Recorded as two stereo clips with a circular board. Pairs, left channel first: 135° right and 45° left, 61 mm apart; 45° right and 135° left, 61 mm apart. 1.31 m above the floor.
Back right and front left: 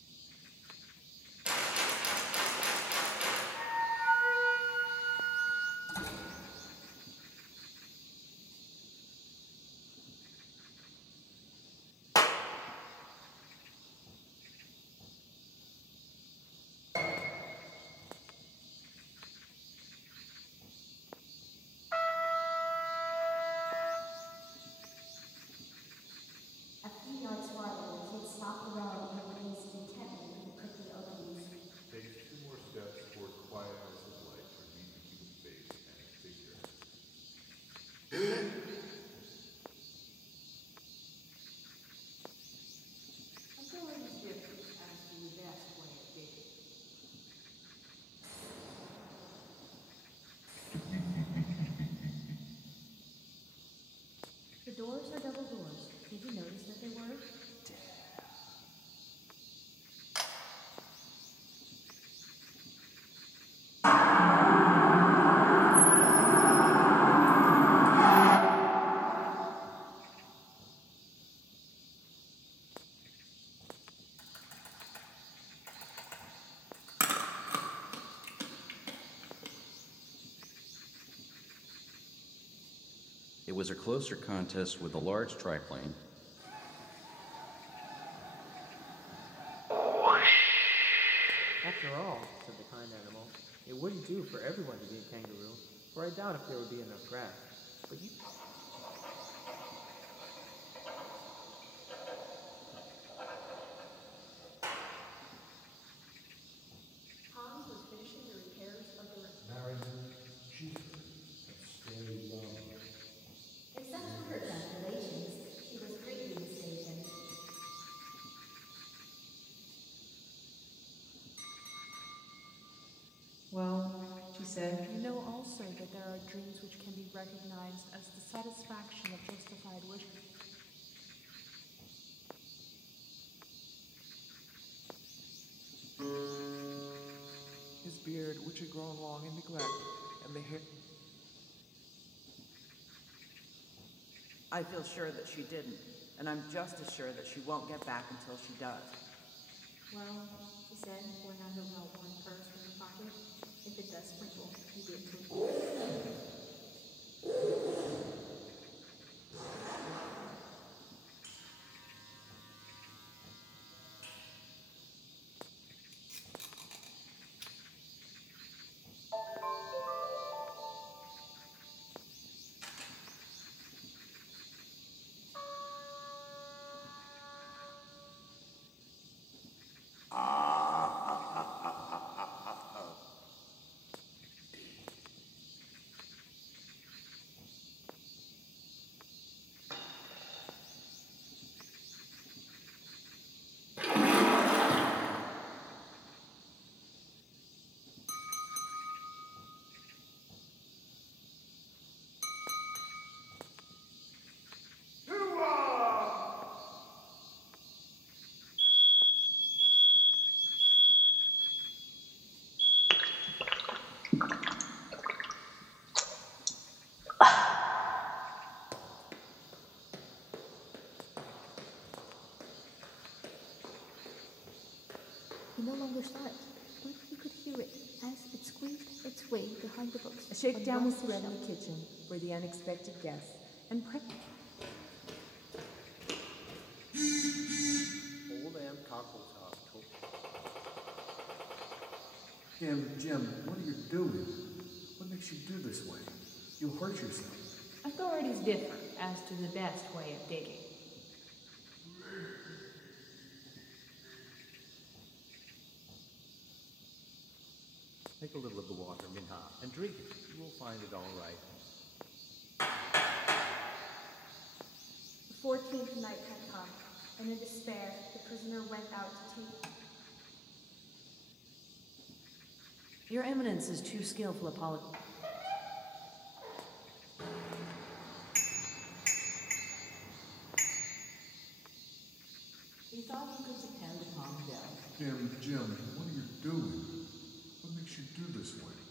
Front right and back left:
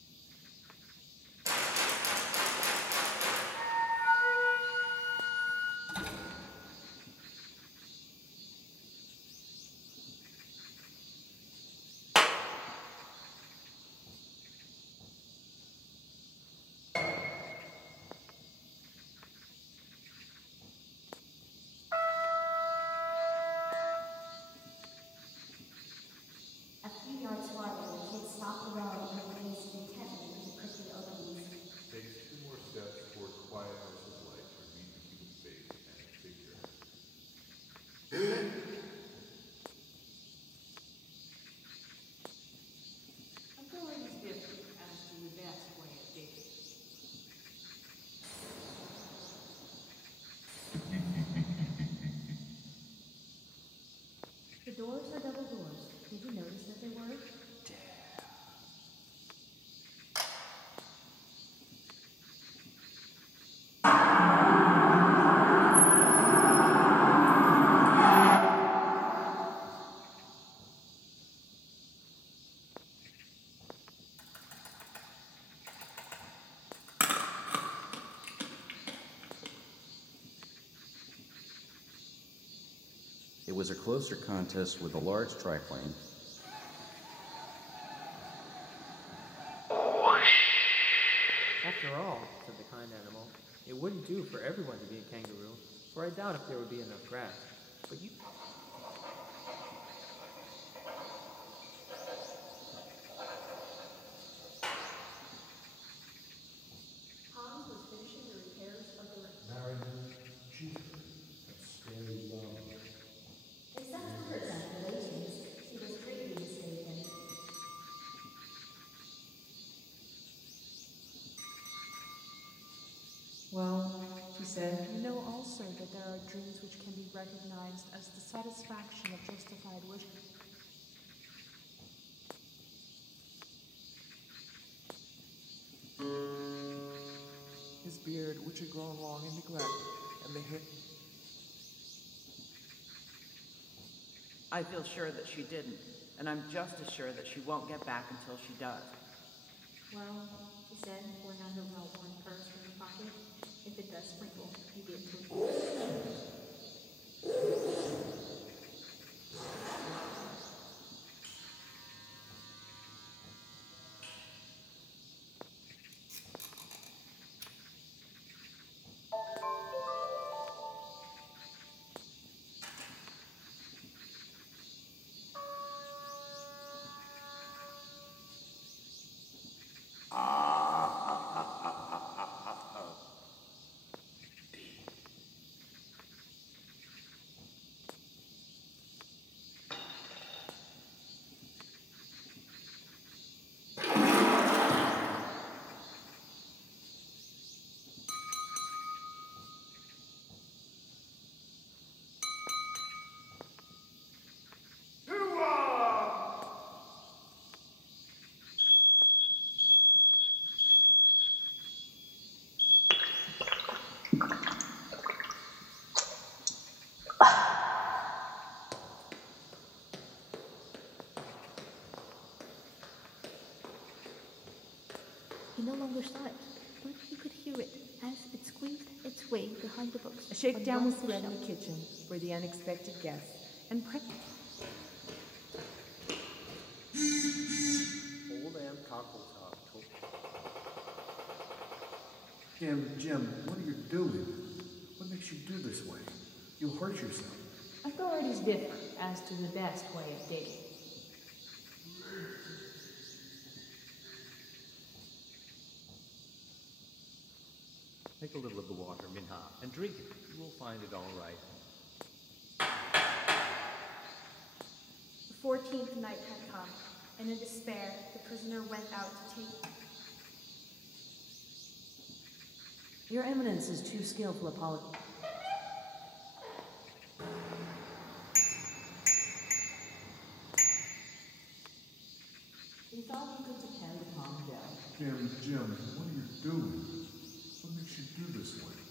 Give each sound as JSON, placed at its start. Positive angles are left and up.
{"t": 1.4, "sound": "a rattle", "azimuth_deg": 115, "distance_m": 5.0}
{"t": 3.5, "sound": "a flute", "azimuth_deg": -15, "distance_m": 0.9}
{"t": 5.9, "sound": "tearing paper", "azimuth_deg": -155, "distance_m": 7.5}
{"t": 12.2, "sound": "a clap", "azimuth_deg": -145, "distance_m": 0.6}
{"t": 16.9, "sound": "a piano", "azimuth_deg": 35, "distance_m": 5.0}
{"t": 21.9, "sound": "a trumpet", "azimuth_deg": 150, "distance_m": 0.7}
{"t": 26.8, "sound": "a woman speaking", "azimuth_deg": -160, "distance_m": 5.5}
{"t": 31.9, "sound": "a man speaking", "azimuth_deg": 90, "distance_m": 1.7}
{"t": 38.1, "sound": "a gasp", "azimuth_deg": 145, "distance_m": 2.0}
{"t": 43.6, "sound": "a woman speaking", "azimuth_deg": 50, "distance_m": 2.5}
{"t": 48.2, "sound": "an explosion", "azimuth_deg": 35, "distance_m": 5.5}
{"t": 50.7, "sound": "laughter", "azimuth_deg": -130, "distance_m": 2.0}
{"t": 54.7, "sound": "a woman speaking", "azimuth_deg": 130, "distance_m": 1.1}
{"t": 57.6, "sound": "whispering", "azimuth_deg": -155, "distance_m": 1.1}
{"t": 60.1, "sound": "a camera shutter", "azimuth_deg": 120, "distance_m": 1.8}
{"t": 63.8, "sound": "a siren", "azimuth_deg": -95, "distance_m": 4.5}
{"t": 74.2, "sound": "typing on a keyboard", "azimuth_deg": -95, "distance_m": 3.0}
{"t": 77.0, "sound": "chewing", "azimuth_deg": 80, "distance_m": 1.5}
{"t": 83.5, "sound": "a man speaking", "azimuth_deg": 145, "distance_m": 0.5}
{"t": 86.4, "sound": "a bird", "azimuth_deg": 70, "distance_m": 2.5}
{"t": 89.7, "sound": "a whoosh", "azimuth_deg": 15, "distance_m": 0.5}
{"t": 91.6, "sound": "a man speaking", "azimuth_deg": 70, "distance_m": 0.5}
{"t": 98.2, "sound": "writing", "azimuth_deg": 155, "distance_m": 3.0}
{"t": 104.6, "sound": "a clap", "azimuth_deg": 30, "distance_m": 2.5}
{"t": 107.3, "sound": "a woman speaking", "azimuth_deg": 145, "distance_m": 4.5}
{"t": 109.4, "sound": "a man speaking", "azimuth_deg": 105, "distance_m": 5.0}
{"t": 113.7, "sound": "a woman speaking", "azimuth_deg": -40, "distance_m": 4.0}
{"t": 117.0, "sound": "a clink", "azimuth_deg": 100, "distance_m": 6.0}
{"t": 123.5, "sound": "a woman speaking", "azimuth_deg": 150, "distance_m": 2.0}
{"t": 124.9, "sound": "a woman speaking", "azimuth_deg": 105, "distance_m": 0.9}
{"t": 129.0, "sound": "a finger snap", "azimuth_deg": -95, "distance_m": 0.7}
{"t": 136.0, "sound": "a guitar", "azimuth_deg": 45, "distance_m": 6.5}
{"t": 137.8, "sound": "a woman speaking", "azimuth_deg": 165, "distance_m": 0.7}
{"t": 139.6, "sound": "a cowbell", "azimuth_deg": 160, "distance_m": 3.5}
{"t": 144.5, "sound": "a woman speaking", "azimuth_deg": -105, "distance_m": 0.7}
{"t": 149.9, "sound": "a woman speaking", "azimuth_deg": -160, "distance_m": 2.0}
{"t": 155.3, "sound": "a zipper", "azimuth_deg": 45, "distance_m": 3.0}
{"t": 161.2, "sound": "a buzzer", "azimuth_deg": 15, "distance_m": 7.0}
{"t": 165.9, "sound": "tape being pulled", "azimuth_deg": 120, "distance_m": 1.6}
{"t": 169.1, "sound": "a ringtone", "azimuth_deg": 10, "distance_m": 3.5}
{"t": 172.6, "sound": "a camera shutter", "azimuth_deg": 125, "distance_m": 2.5}
{"t": 175.3, "sound": "a trumpet", "azimuth_deg": 170, "distance_m": 1.1}
{"t": 180.1, "sound": "laughter", "azimuth_deg": -90, "distance_m": 0.7}
{"t": 184.5, "sound": "whispering", "azimuth_deg": -120, "distance_m": 4.0}
{"t": 189.7, "sound": "a dropped coin", "azimuth_deg": 20, "distance_m": 2.5}
{"t": 193.8, "sound": "a splash", "azimuth_deg": 105, "distance_m": 2.5}
{"t": 198.1, "sound": "a clink", "azimuth_deg": 60, "distance_m": 1.4}
{"t": 205.1, "sound": "a shout", "azimuth_deg": 35, "distance_m": 2.5}
{"t": 208.6, "sound": "a fire alarm", "azimuth_deg": -5, "distance_m": 7.0}
{"t": 212.9, "sound": "a gasp", "azimuth_deg": 135, "distance_m": 0.8}
{"t": 218.7, "sound": "running footsteps", "azimuth_deg": 45, "distance_m": 1.5}
{"t": 225.6, "sound": "a woman speaking", "azimuth_deg": -155, "distance_m": 0.7}
{"t": 230.3, "sound": "a woman speaking", "azimuth_deg": -155, "distance_m": 0.8}
{"t": 234.1, "sound": "footsteps", "azimuth_deg": 120, "distance_m": 2.0}
{"t": 236.9, "sound": "a phone buzzing", "azimuth_deg": 95, "distance_m": 7.0}
{"t": 238.3, "sound": "a man speaking", "azimuth_deg": -80, "distance_m": 0.9}
{"t": 239.9, "sound": "a gunshot", "azimuth_deg": 130, "distance_m": 1.2}
{"t": 242.6, "sound": "a man speaking", "azimuth_deg": -170, "distance_m": 1.8}
{"t": 247.8, "sound": "a woman speaking", "azimuth_deg": -70, "distance_m": 1.2}
{"t": 251.8, "sound": "laughter", "azimuth_deg": -30, "distance_m": 5.0}
{"t": 258.2, "sound": "a man speaking", "azimuth_deg": 65, "distance_m": 0.5}
{"t": 262.6, "sound": "hammering", "azimuth_deg": -165, "distance_m": 4.5}
{"t": 265.3, "sound": "a woman speaking", "azimuth_deg": -130, "distance_m": 1.0}
{"t": 269.6, "sound": "tapping", "azimuth_deg": 140, "distance_m": 0.9}
{"t": 273.1, "sound": "a woman speaking", "azimuth_deg": 130, "distance_m": 0.9}
{"t": 274.9, "sound": "a squeak", "azimuth_deg": 55, "distance_m": 1.7}
{"t": 277.2, "sound": "a bicycle bell", "azimuth_deg": 155, "distance_m": 2.5}
{"t": 282.9, "sound": "a woman speaking", "azimuth_deg": -35, "distance_m": 3.5}
{"t": 285.0, "sound": "a man speaking", "azimuth_deg": 130, "distance_m": 1.4}